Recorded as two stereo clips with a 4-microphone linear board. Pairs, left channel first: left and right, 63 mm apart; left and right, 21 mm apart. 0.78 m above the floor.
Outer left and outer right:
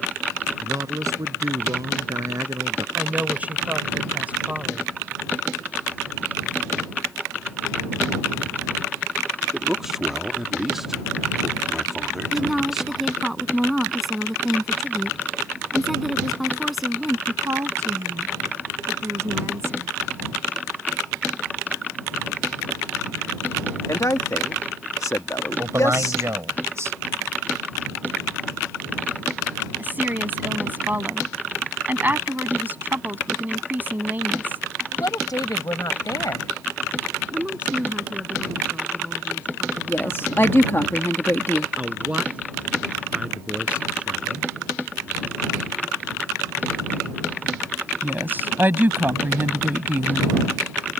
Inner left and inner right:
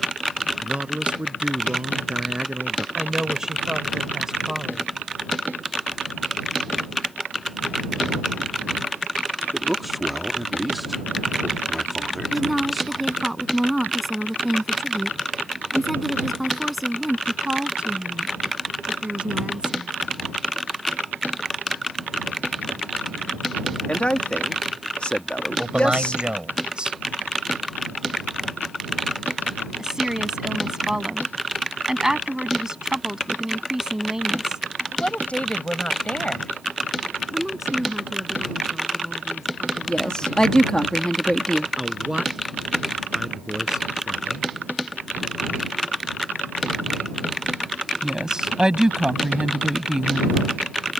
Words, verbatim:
Nautilus would do long diagonal. I know what she thought of her past colleague. It looks swell, at least, according my father. He acknowledged that he had fought with Morant to settle the claim for tribute, and said that it was by force of wind he called for him. But there was no answer. And I think, said Bella, yes. Jones. A serious illness followed, and afterward he was troubled with an increasing lameness. What if David were not there? The monks knew how to avail themselves of all these possible. Yes, I do comprehend a great deal. A what? Cried the voice shortly. Yes, I do comprehend a great deal.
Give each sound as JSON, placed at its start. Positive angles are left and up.
{"t": 0.6, "sound": "a man speaking", "side_deg": -60}
{"t": 3.0, "sound": "a woman speaking", "side_deg": -25}
{"t": 9.5, "sound": "a man speaking", "side_deg": -5}
{"t": 12.3, "sound": "a woman speaking", "side_deg": 0}
{"t": 17.3, "sound": "a woman speaking", "side_deg": -50}
{"t": 23.9, "sound": "a man speaking", "side_deg": 55}
{"t": 25.6, "sound": "a man speaking", "side_deg": -45}
{"t": 29.8, "sound": "a woman speaking", "side_deg": -30}
{"t": 34.9, "sound": "a woman speaking", "side_deg": 80}
{"t": 37.3, "sound": "a woman speaking", "side_deg": -15}
{"t": 39.9, "sound": "a woman speaking", "side_deg": 35}
{"t": 41.8, "sound": "a man speaking", "side_deg": -20}
{"t": 48.0, "sound": "a woman speaking", "side_deg": -30}